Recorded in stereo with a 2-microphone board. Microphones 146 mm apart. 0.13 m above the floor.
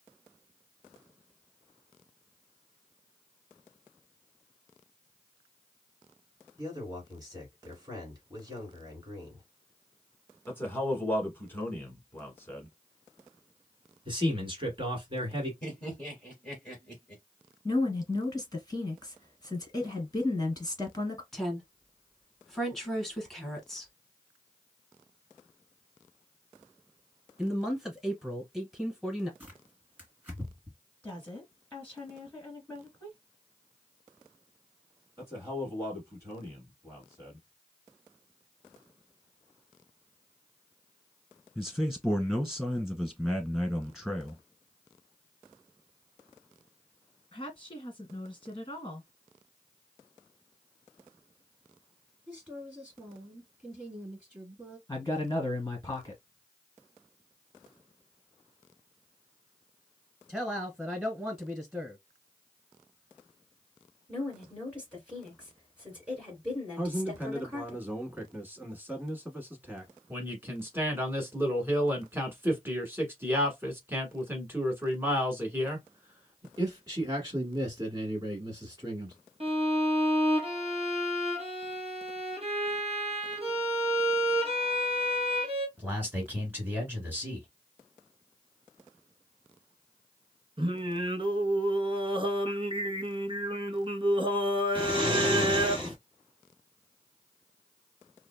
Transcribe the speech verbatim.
The other walking stick, their friend, was younger and green. That's a hell of a lot of plutonium, Blount said. The seamen stripped off their heavy... No one had noticed the phoenix, since it had bidden them to step on the... Ten. French roast with carrots. In the month of April, eighteen forty-nine... Does it? asked Henrietta enigmatically. That's a hell of a lot of plutonium, Blount said. His face bore no signs of his mad night on the trail. Perhaps she hasn't noticed it at all. His store was a small one, containing a mixture of books. I've got another in my pocket. Tell Alf that I don't want to be disturbed. No one had noticed the phoenix, since it had bidden them to step on the carpet. Depended upon his own quickness and the suddenness of his attack. When you can stand on this little hill and count fifty or sixty outfits camped within two or three miles of here. If she actually missed, at any rate, Missus Stringham. At last they came to the edge of the sea.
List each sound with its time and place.
6.6 s a man speaking: 25° right (ahead or behind), 1.7 m
10.5 s a man speaking: 10° left (ahead or behind), 1.2 m
14.1 s a man speaking: 35° right (ahead or behind), 1.3 m
15.6 s laughter: 5° left (ahead or behind), 1.6 m
17.6 s a woman speaking: 25° left (ahead or behind), 1.4 m
21.3 s a woman speaking: centre (ahead or behind), 1.2 m
27.4 s a man speaking: 5° right (ahead or behind), 1.3 m
29.4 s tearing paper: 10° right (ahead or behind), 1.9 m
31.0 s a woman speaking: 10° left (ahead or behind), 1.1 m
35.2 s a man speaking: 25° right (ahead or behind), 1.3 m
41.5 s a man speaking: centre (ahead or behind), 1.5 m
47.3 s a woman speaking: 35° left (ahead or behind), 1.7 m
52.3 s a woman speaking: 10° right (ahead or behind), 2.0 m
54.9 s a man speaking: 20° left (ahead or behind), 1.7 m
60.3 s a man speaking: 5° right (ahead or behind), 1.3 m
64.1 s a woman speaking: 5° right (ahead or behind), 1.7 m
66.8 s a man speaking: 15° right (ahead or behind), 1.2 m
70.1 s a man speaking: 15° right (ahead or behind), 1.1 m
76.6 s a man speaking: 25° right (ahead or behind), 1.1 m
79.4 s a violin: 40° right (ahead or behind), 1.1 m
85.8 s a man speaking: 15° right (ahead or behind), 1.8 m
90.6 s singing: 35° right (ahead or behind), 0.6 m
94.8 s snoring: 30° right (ahead or behind), 1.5 m